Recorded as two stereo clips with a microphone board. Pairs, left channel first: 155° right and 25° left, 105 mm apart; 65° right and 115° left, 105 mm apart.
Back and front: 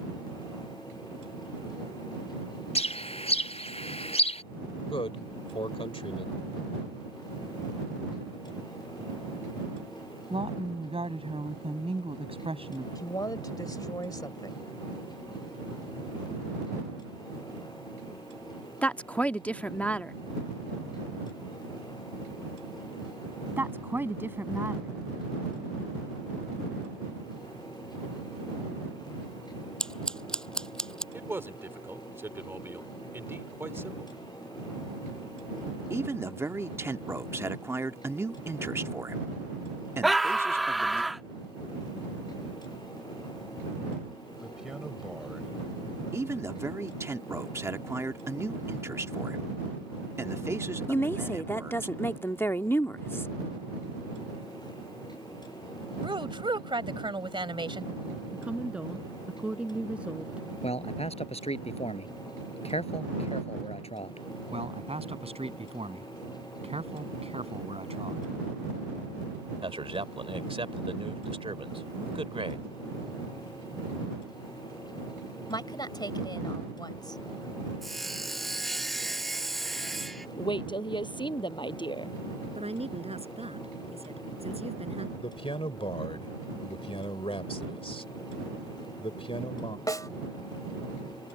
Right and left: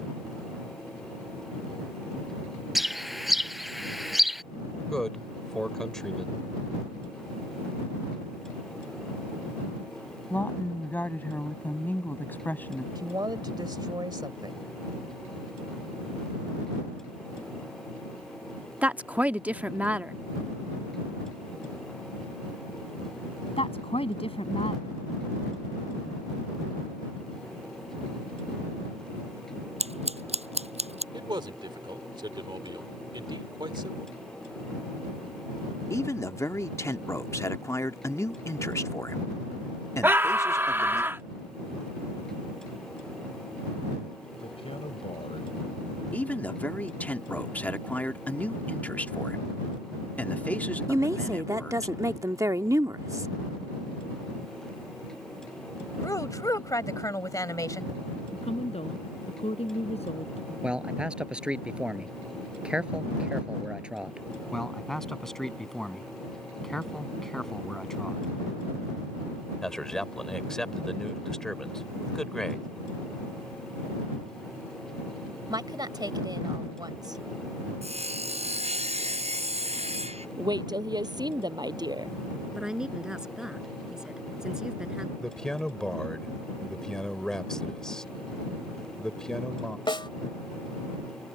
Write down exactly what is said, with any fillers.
Good for countrymen. Lawton regarded her with a mingled expression of... She wanted to destroy something. That's quite a different matter. That's quite a different matter. It wasn't difficult, said de Mauleon. Indeed, quite simple. Even the very tent ropes had acquired a new interest for him. And the faces of the men... The piano bard. Even the very tent ropes had acquired a new interest for him. And the faces of the men... You may say that doesn't make them very numerous. True, true, cried the colonel with animation. The commandant accordingly resolved. Well, I passed up a street before me. Careful, careful where I trod. Well, I passed up a street before me. Careful, careful where I trod. Professor Zeppelin accepted the new disturbance with good grade. Mike could not take it in all at once. Wait till he has seen them, my dear. But I needn't ask that, he said, since you've been... The piano bard, the piano rhapsodist, the piano mock.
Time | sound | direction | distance
2.8 | a bird | 160° right | ?
4.9 | a man speaking | 155° right | ?
10.3 | a woman speaking | 5° left | ?
12.9 | a woman speaking | 155° left | ?
18.8 | a woman speaking | 155° left | ?
23.6 | a woman speaking | 45° right | ?
29.8 | scissors | 120° left | ?
31.1 | a man speaking | 85° left | ?
35.9 | a man speaking | 25° right | ?
40.0 | a scream | 110° left | ?
44.4 | a man speaking | 60° right | ?
46.1 | a man speaking | 5° right | ?
50.9 | a woman speaking | 150° left | ?
56.0 | a woman speaking | 10° right | ?
58.3 | a woman speaking | 55° right | ?
60.6 | a man speaking | 165° right | ?
64.5 | a man speaking | 20° left | ?
69.6 | a man speaking | 15° left | ?
75.5 | a woman speaking | 160° left | ?
77.8 | sawing | 115° left | ?
80.4 | a woman speaking | 160° left | ?
82.5 | a woman speaking | 30° left | ?
85.2 | a man speaking | 150° right | ?
89.9 | a snare drum | 105° right | ?